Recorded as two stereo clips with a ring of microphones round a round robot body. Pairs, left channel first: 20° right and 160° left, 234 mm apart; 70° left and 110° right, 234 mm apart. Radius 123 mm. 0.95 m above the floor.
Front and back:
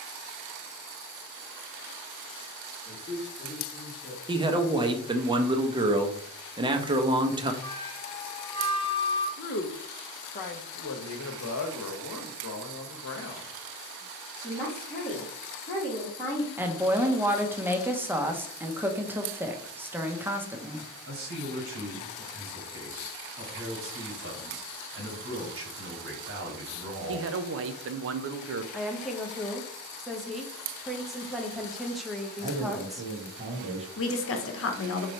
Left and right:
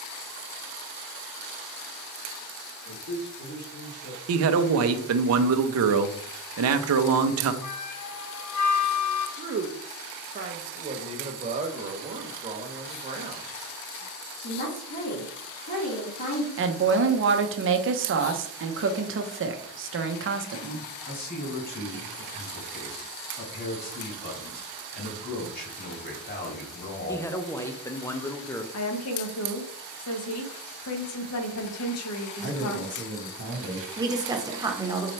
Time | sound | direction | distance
2.9 | a man speaking | 70° left | 2.5 m
4.3 | a man speaking | 130° right | 0.6 m
7.6 | a flute | 50° left | 0.5 m
9.4 | a woman speaking | 65° right | 0.6 m
10.8 | a man speaking | 50° right | 1.0 m
14.4 | a woman speaking | 55° left | 1.7 m
16.6 | a woman speaking | 125° right | 0.8 m
21.1 | a man speaking | 120° left | 1.9 m
27.1 | a man speaking | 145° left | 0.6 m
28.7 | a woman speaking | 70° left | 1.0 m
32.4 | a man speaking | 140° right | 1.3 m
34.0 | a woman speaking | 40° right | 0.9 m